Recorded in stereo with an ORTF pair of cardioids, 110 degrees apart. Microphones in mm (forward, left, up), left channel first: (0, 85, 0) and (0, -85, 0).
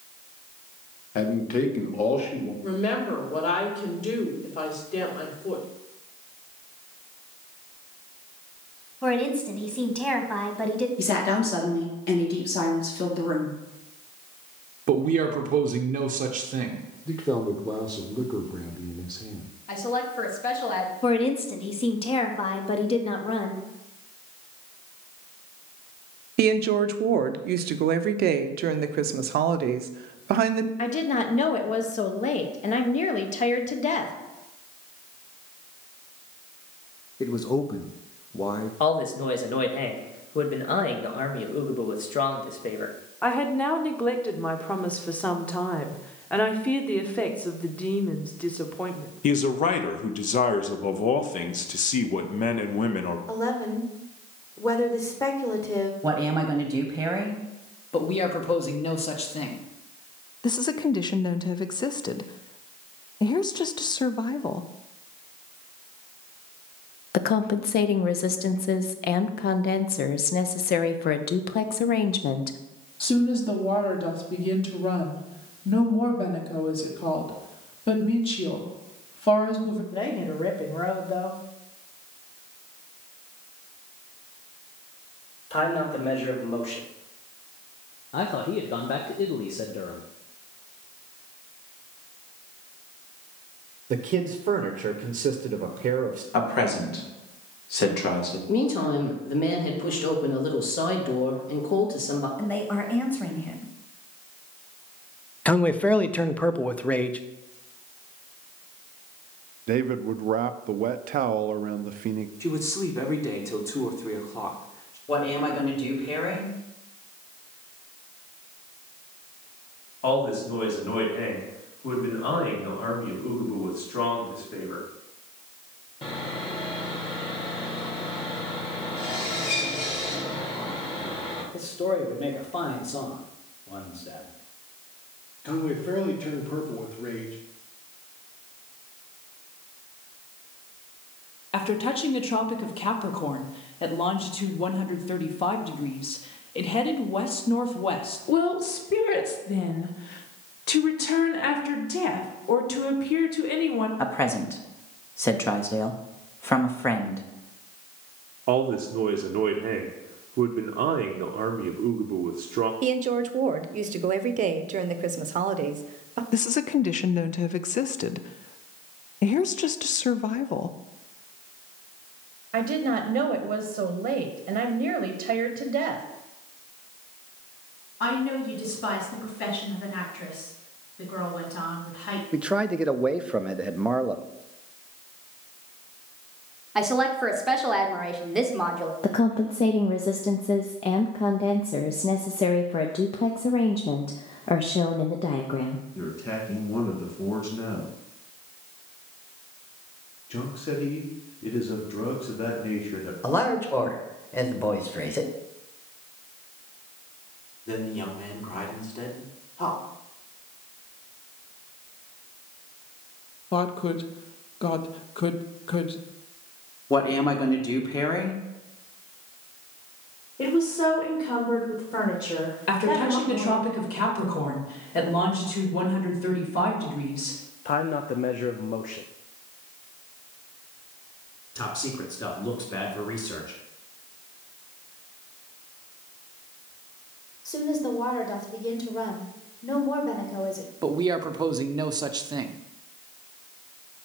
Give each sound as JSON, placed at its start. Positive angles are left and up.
{"t": 1.1, "sound": "a man speaking", "azimuth_deg": 60, "distance_m": 1.2}
{"t": 2.6, "sound": "a woman speaking", "azimuth_deg": 40, "distance_m": 2.5}
{"t": 9.0, "sound": "a woman speaking", "azimuth_deg": 5, "distance_m": 1.5}
{"t": 11.0, "sound": "a woman speaking", "azimuth_deg": 65, "distance_m": 2.5}
{"t": 14.9, "sound": "a man speaking", "azimuth_deg": -50, "distance_m": 0.8}
{"t": 17.1, "sound": "a man speaking", "azimuth_deg": 5, "distance_m": 1.1}
{"t": 19.7, "sound": "a woman speaking", "azimuth_deg": 50, "distance_m": 1.7}
{"t": 21.0, "sound": "a woman speaking", "azimuth_deg": 30, "distance_m": 1.1}
{"t": 26.4, "sound": "a woman speaking", "azimuth_deg": -60, "distance_m": 0.7}
{"t": 30.8, "sound": "a woman speaking", "azimuth_deg": 40, "distance_m": 1.1}
{"t": 37.2, "sound": "a man speaking", "azimuth_deg": 20, "distance_m": 0.6}
{"t": 38.8, "sound": "a man speaking", "azimuth_deg": 45, "distance_m": 1.2}
{"t": 43.2, "sound": "a woman speaking", "azimuth_deg": 5, "distance_m": 1.1}
{"t": 49.2, "sound": "a man speaking", "azimuth_deg": 45, "distance_m": 0.8}
{"t": 53.3, "sound": "a woman speaking", "azimuth_deg": 15, "distance_m": 1.4}
{"t": 56.0, "sound": "a woman speaking", "azimuth_deg": -10, "distance_m": 1.2}
{"t": 57.9, "sound": "a man speaking", "azimuth_deg": 35, "distance_m": 1.3}
{"t": 60.4, "sound": "a woman speaking", "azimuth_deg": 25, "distance_m": 0.5}
{"t": 67.1, "sound": "a woman speaking", "azimuth_deg": 60, "distance_m": 0.8}
{"t": 73.0, "sound": "a woman speaking", "azimuth_deg": 30, "distance_m": 1.3}
{"t": 79.9, "sound": "a man speaking", "azimuth_deg": 25, "distance_m": 1.5}
{"t": 85.5, "sound": "a man speaking", "azimuth_deg": 35, "distance_m": 2.0}
{"t": 88.1, "sound": "a man speaking", "azimuth_deg": 55, "distance_m": 0.8}
{"t": 93.9, "sound": "a man speaking", "azimuth_deg": -50, "distance_m": 0.8}
{"t": 96.3, "sound": "a man speaking", "azimuth_deg": 70, "distance_m": 1.8}
{"t": 98.5, "sound": "a woman speaking", "azimuth_deg": 50, "distance_m": 1.8}
{"t": 102.4, "sound": "a woman speaking", "azimuth_deg": 10, "distance_m": 1.6}
{"t": 105.5, "sound": "a man speaking", "azimuth_deg": 10, "distance_m": 0.6}
{"t": 109.7, "sound": "a man speaking", "azimuth_deg": -55, "distance_m": 0.5}
{"t": 112.4, "sound": "a man speaking", "azimuth_deg": 15, "distance_m": 1.2}
{"t": 115.1, "sound": "a woman speaking", "azimuth_deg": 30, "distance_m": 2.5}
{"t": 120.0, "sound": "a man speaking", "azimuth_deg": 65, "distance_m": 3.0}
{"t": 126.0, "sound": "sawing", "azimuth_deg": 30, "distance_m": 2.0}
{"t": 131.5, "sound": "a man speaking", "azimuth_deg": 35, "distance_m": 2.0}
{"t": 135.4, "sound": "a man speaking", "azimuth_deg": 55, "distance_m": 2.5}
{"t": 141.5, "sound": "a woman speaking", "azimuth_deg": 30, "distance_m": 1.1}
{"t": 148.3, "sound": "a woman speaking", "azimuth_deg": 70, "distance_m": 1.3}
{"t": 154.0, "sound": "a man speaking", "azimuth_deg": 15, "distance_m": 0.7}
{"t": 158.5, "sound": "a man speaking", "azimuth_deg": -60, "distance_m": 0.7}
{"t": 162.8, "sound": "a woman speaking", "azimuth_deg": -45, "distance_m": 0.8}
{"t": 166.3, "sound": "a woman speaking", "azimuth_deg": 45, "distance_m": 0.5}
{"t": 172.5, "sound": "a woman speaking", "azimuth_deg": -60, "distance_m": 0.9}
{"t": 178.0, "sound": "a woman speaking", "azimuth_deg": 70, "distance_m": 3.0}
{"t": 182.3, "sound": "a man speaking", "azimuth_deg": -5, "distance_m": 0.5}
{"t": 186.8, "sound": "a woman speaking", "azimuth_deg": -5, "distance_m": 0.9}
{"t": 189.0, "sound": "a woman speaking", "azimuth_deg": 30, "distance_m": 0.7}
{"t": 195.9, "sound": "a man speaking", "azimuth_deg": 15, "distance_m": 2.0}
{"t": 200.3, "sound": "a man speaking", "azimuth_deg": 35, "distance_m": 1.4}
{"t": 203.2, "sound": "a man speaking", "azimuth_deg": 15, "distance_m": 1.4}
{"t": 207.7, "sound": "a man speaking", "azimuth_deg": 45, "distance_m": 2.5}
{"t": 213.5, "sound": "a woman speaking", "azimuth_deg": 30, "distance_m": 0.7}
{"t": 216.9, "sound": "a woman speaking", "azimuth_deg": 20, "distance_m": 1.3}
{"t": 220.4, "sound": "a woman speaking", "azimuth_deg": 20, "distance_m": 1.7}
{"t": 222.7, "sound": "a woman speaking", "azimuth_deg": 65, "distance_m": 3.0}
{"t": 227.7, "sound": "a man speaking", "azimuth_deg": 45, "distance_m": 0.6}
{"t": 231.6, "sound": "a man speaking", "azimuth_deg": 20, "distance_m": 2.5}
{"t": 237.4, "sound": "a woman speaking", "azimuth_deg": 20, "distance_m": 1.7}
{"t": 240.8, "sound": "a man speaking", "azimuth_deg": -25, "distance_m": 0.7}